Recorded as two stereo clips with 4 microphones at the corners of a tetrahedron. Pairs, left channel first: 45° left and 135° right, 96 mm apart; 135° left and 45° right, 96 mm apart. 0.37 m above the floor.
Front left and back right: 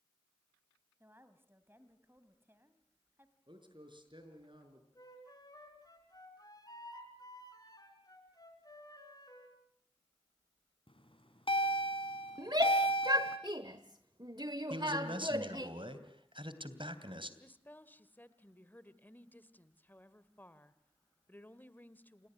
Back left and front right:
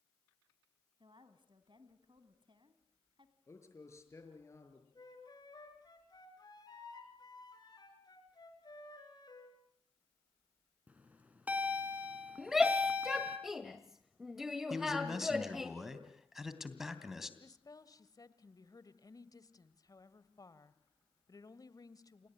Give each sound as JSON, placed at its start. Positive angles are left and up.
{"t": 1.0, "sound": "a woman speaking", "azimuth_deg": -70, "distance_m": 2.5}
{"t": 3.5, "sound": "a man speaking", "azimuth_deg": -165, "distance_m": 5.5}
{"t": 5.0, "sound": "a flute", "azimuth_deg": 90, "distance_m": 5.0}
{"t": 10.9, "sound": "a bell", "azimuth_deg": 30, "distance_m": 3.0}
{"t": 12.4, "sound": "a shout", "azimuth_deg": -130, "distance_m": 1.3}
{"t": 14.7, "sound": "a man speaking", "azimuth_deg": -130, "distance_m": 3.0}
{"t": 17.4, "sound": "a woman speaking", "azimuth_deg": 110, "distance_m": 1.6}